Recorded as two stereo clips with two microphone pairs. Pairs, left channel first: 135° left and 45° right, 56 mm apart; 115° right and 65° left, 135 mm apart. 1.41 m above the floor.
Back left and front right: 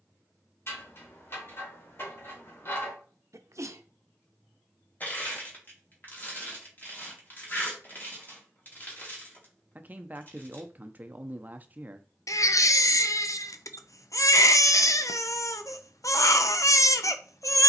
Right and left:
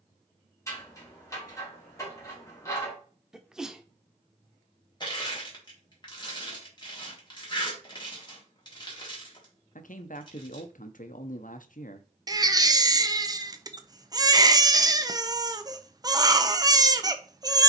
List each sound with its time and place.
0.7 s scissors: 175° left, 3 m
3.3 s a sneeze: 20° right, 1.0 m
5.0 s crushing: 170° right, 2.5 m
9.8 s a man speaking: 105° right, 0.8 m
12.3 s a baby crying: 125° left, 0.6 m